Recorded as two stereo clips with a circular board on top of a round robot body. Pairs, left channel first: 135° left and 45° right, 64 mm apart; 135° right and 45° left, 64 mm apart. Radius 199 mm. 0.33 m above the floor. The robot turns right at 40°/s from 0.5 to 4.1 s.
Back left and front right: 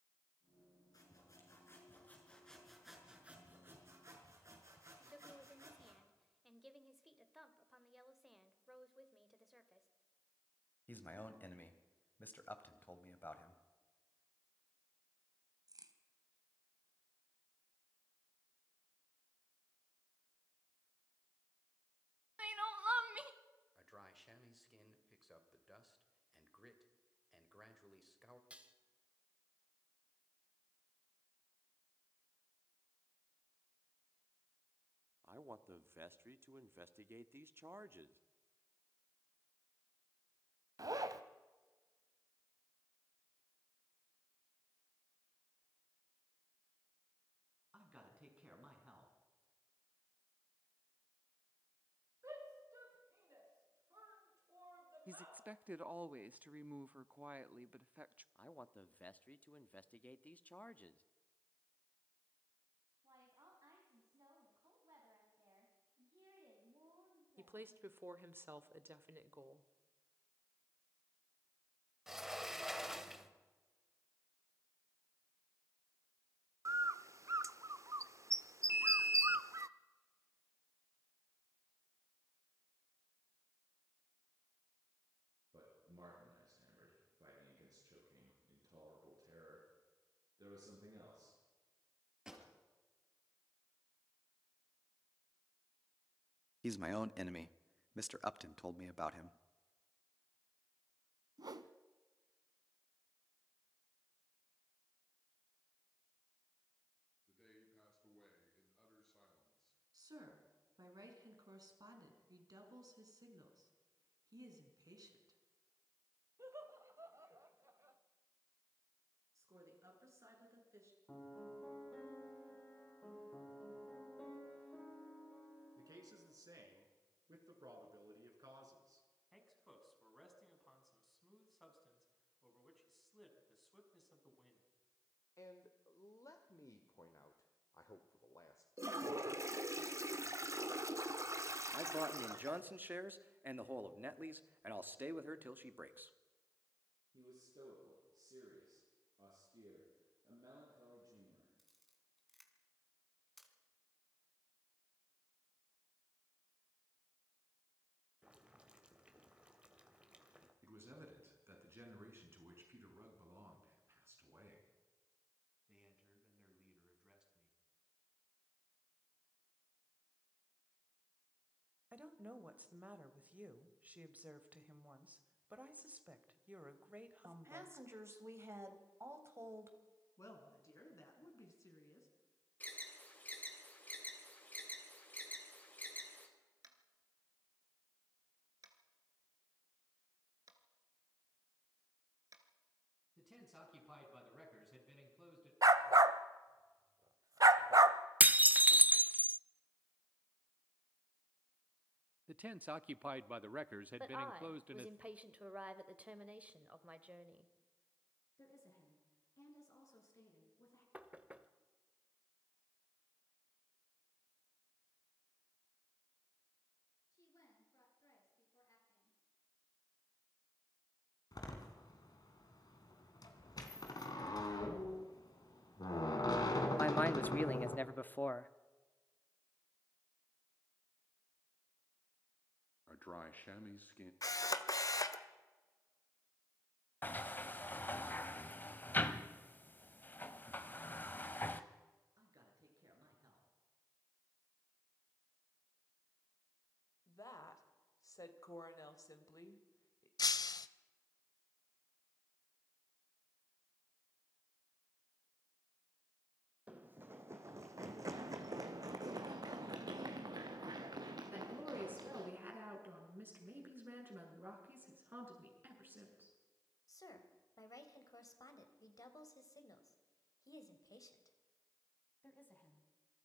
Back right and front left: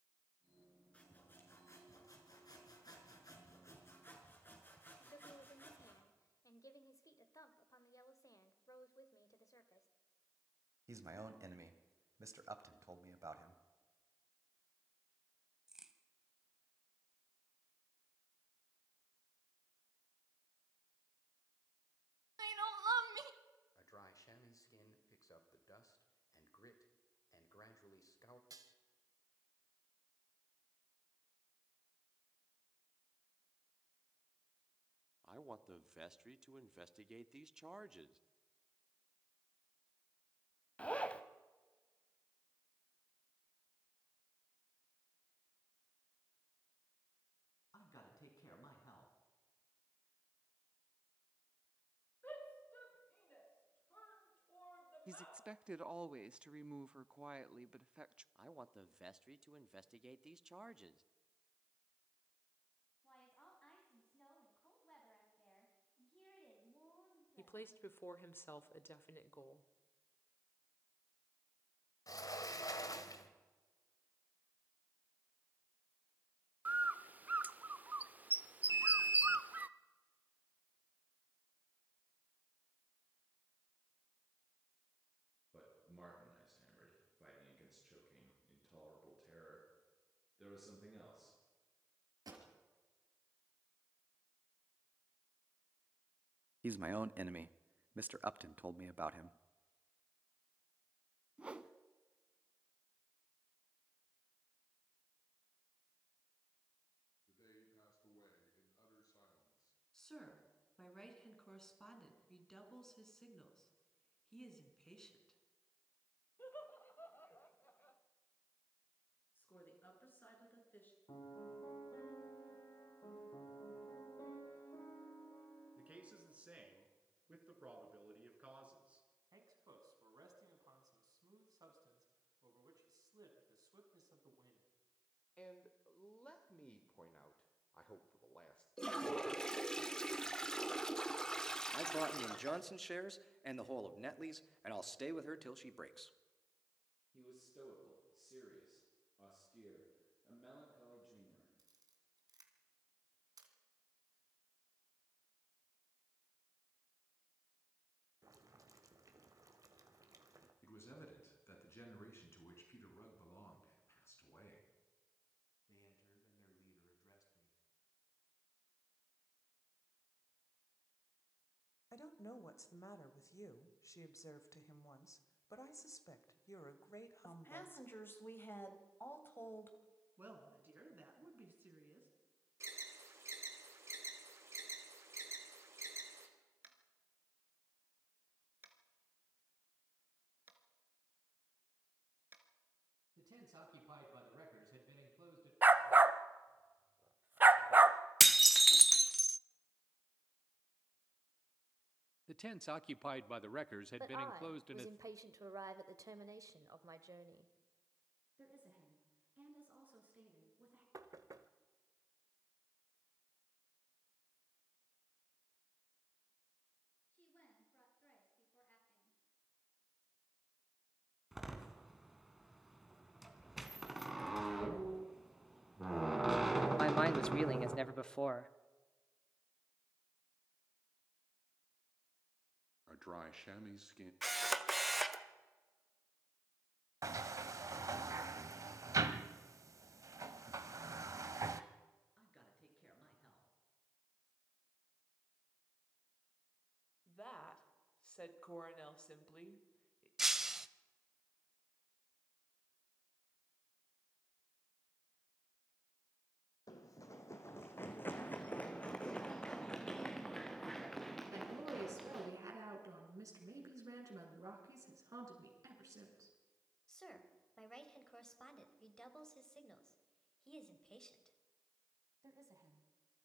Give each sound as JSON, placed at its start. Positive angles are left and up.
{"t": 0.9, "sound": "sawing", "azimuth_deg": 155, "distance_m": 6.0}
{"t": 5.0, "sound": "a woman speaking", "azimuth_deg": -130, "distance_m": 2.5}
{"t": 10.9, "sound": "a man speaking", "azimuth_deg": 75, "distance_m": 2.5}
{"t": 15.7, "sound": "a crack", "azimuth_deg": -40, "distance_m": 2.0}
{"t": 22.4, "sound": "crying", "azimuth_deg": 25, "distance_m": 0.7}
{"t": 23.8, "sound": "a man speaking", "azimuth_deg": -135, "distance_m": 2.5}
{"t": 28.5, "sound": "dishes clattering", "azimuth_deg": 25, "distance_m": 1.9}
{"t": 35.2, "sound": "a man speaking", "azimuth_deg": -35, "distance_m": 1.3}
{"t": 40.8, "sound": "a zipper", "azimuth_deg": -65, "distance_m": 1.5}
{"t": 47.7, "sound": "a man speaking", "azimuth_deg": -115, "distance_m": 5.5}
{"t": 52.2, "sound": "a shout", "azimuth_deg": -80, "distance_m": 7.0}
{"t": 55.1, "sound": "a woman speaking", "azimuth_deg": -15, "distance_m": 0.9}
{"t": 58.4, "sound": "a man speaking", "azimuth_deg": 110, "distance_m": 1.1}
{"t": 63.0, "sound": "a woman speaking", "azimuth_deg": -65, "distance_m": 4.5}
{"t": 67.4, "sound": "a woman speaking", "azimuth_deg": -90, "distance_m": 1.7}
{"t": 72.1, "sound": "a sliding door", "azimuth_deg": -130, "distance_m": 2.0}
{"t": 76.7, "sound": "a bird", "azimuth_deg": -20, "distance_m": 0.9}
{"t": 78.7, "sound": "an alarm", "azimuth_deg": 10, "distance_m": 1.0}
{"t": 85.5, "sound": "a man speaking", "azimuth_deg": -45, "distance_m": 7.0}
{"t": 92.2, "sound": "a pop", "azimuth_deg": 35, "distance_m": 6.0}
{"t": 96.6, "sound": "a man speaking", "azimuth_deg": 45, "distance_m": 0.9}
{"t": 101.4, "sound": "a whoosh", "azimuth_deg": -30, "distance_m": 0.8}
{"t": 107.3, "sound": "a man speaking", "azimuth_deg": -140, "distance_m": 8.5}
{"t": 109.9, "sound": "a woman speaking", "azimuth_deg": -55, "distance_m": 5.5}
{"t": 116.4, "sound": "laughter", "azimuth_deg": -85, "distance_m": 3.0}
{"t": 119.3, "sound": "a woman speaking", "azimuth_deg": -80, "distance_m": 8.0}
{"t": 121.1, "sound": "a piano", "azimuth_deg": -150, "distance_m": 8.5}
{"t": 125.8, "sound": "a man speaking", "azimuth_deg": -25, "distance_m": 5.5}
{"t": 129.3, "sound": "a man speaking", "azimuth_deg": 45, "distance_m": 5.5}
{"t": 135.4, "sound": "a man speaking", "azimuth_deg": 155, "distance_m": 1.8}
{"t": 138.8, "sound": "a toilet flushing", "azimuth_deg": -60, "distance_m": 1.5}
{"t": 141.7, "sound": "a man speaking", "azimuth_deg": -55, "distance_m": 1.7}
{"t": 147.1, "sound": "a man speaking", "azimuth_deg": -45, "distance_m": 9.0}
{"t": 151.6, "sound": "a camera shutter", "azimuth_deg": 45, "distance_m": 3.5}
{"t": 158.2, "sound": "boiling", "azimuth_deg": 25, "distance_m": 3.0}
{"t": 160.6, "sound": "a man speaking", "azimuth_deg": -90, "distance_m": 6.0}
{"t": 165.7, "sound": "a man speaking", "azimuth_deg": -120, "distance_m": 6.0}
{"t": 171.9, "sound": "a woman speaking", "azimuth_deg": -110, "distance_m": 2.0}
{"t": 177.2, "sound": "a woman speaking", "azimuth_deg": -85, "distance_m": 3.5}
{"t": 180.2, "sound": "a woman speaking", "azimuth_deg": 100, "distance_m": 5.5}
{"t": 182.6, "sound": "an alarm", "azimuth_deg": 80, "distance_m": 4.0}
{"t": 186.6, "sound": "tapping", "azimuth_deg": -15, "distance_m": 2.5}
{"t": 193.2, "sound": "a man speaking", "azimuth_deg": 45, "distance_m": 5.5}
{"t": 195.6, "sound": "a dog barking", "azimuth_deg": -20, "distance_m": 1.1}
{"t": 198.2, "sound": "dishes clattering", "azimuth_deg": -50, "distance_m": 0.6}
{"t": 202.3, "sound": "a man speaking", "azimuth_deg": -70, "distance_m": 0.9}
{"t": 204.0, "sound": "a woman speaking", "azimuth_deg": 25, "distance_m": 1.9}
{"t": 208.4, "sound": "a woman speaking", "azimuth_deg": 105, "distance_m": 7.0}
{"t": 210.9, "sound": "knocking", "azimuth_deg": 25, "distance_m": 1.5}
{"t": 217.1, "sound": "a woman speaking", "azimuth_deg": 160, "distance_m": 9.5}
{"t": 221.3, "sound": "a door slam", "azimuth_deg": 130, "distance_m": 3.0}
{"t": 226.8, "sound": "a man speaking", "azimuth_deg": 155, "distance_m": 0.9}
{"t": 232.9, "sound": "a man speaking", "azimuth_deg": 115, "distance_m": 1.5}
{"t": 234.2, "sound": "a camera shutter", "azimuth_deg": 135, "distance_m": 1.6}
{"t": 237.0, "sound": "a sliding door", "azimuth_deg": 75, "distance_m": 1.4}
{"t": 242.2, "sound": "a man speaking", "azimuth_deg": -60, "distance_m": 8.0}
{"t": 247.1, "sound": "a woman speaking", "azimuth_deg": 150, "distance_m": 3.0}
{"t": 250.2, "sound": "breaking glass", "azimuth_deg": 125, "distance_m": 0.7}
{"t": 256.7, "sound": "running footsteps", "azimuth_deg": -110, "distance_m": 1.0}
{"t": 261.3, "sound": "a woman speaking", "azimuth_deg": 15, "distance_m": 7.5}
{"t": 266.9, "sound": "a woman speaking", "azimuth_deg": 145, "distance_m": 3.5}
{"t": 272.2, "sound": "a woman speaking", "azimuth_deg": 75, "distance_m": 4.0}